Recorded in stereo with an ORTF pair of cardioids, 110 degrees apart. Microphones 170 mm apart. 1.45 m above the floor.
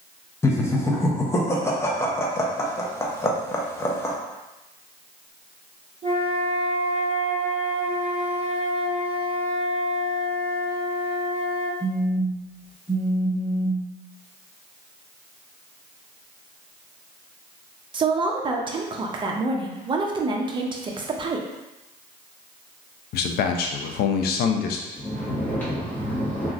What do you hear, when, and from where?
0.4 s laughter: 15° left, 0.7 m
6.0 s a flute: 50° right, 1.7 m
11.8 s a phone buzzing: 25° right, 1.7 m
17.9 s a woman speaking: 30° right, 0.6 m
23.1 s a man speaking: 70° left, 0.5 m
25.0 s snoring: 10° left, 1.3 m